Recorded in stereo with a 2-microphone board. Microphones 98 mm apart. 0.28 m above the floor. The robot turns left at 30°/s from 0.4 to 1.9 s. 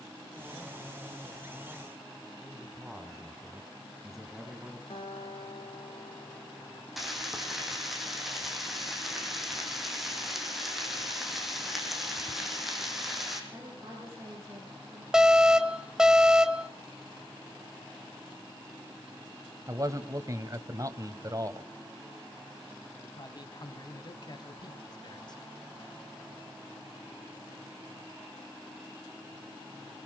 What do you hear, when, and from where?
2.4 s a man speaking: 5° right (ahead or behind), 2.5 m
4.9 s a guitar: 55° left (ahead or behind), 9 m
7.0 s frying: centre (ahead or behind), 3.5 m
13.5 s a woman speaking: 30° right (ahead or behind), 5.5 m
15.1 s an alarm: 10° right (ahead or behind), 1.0 m
19.7 s a man speaking: 35° right (ahead or behind), 1.4 m
23.1 s a man speaking: 45° left (ahead or behind), 1.8 m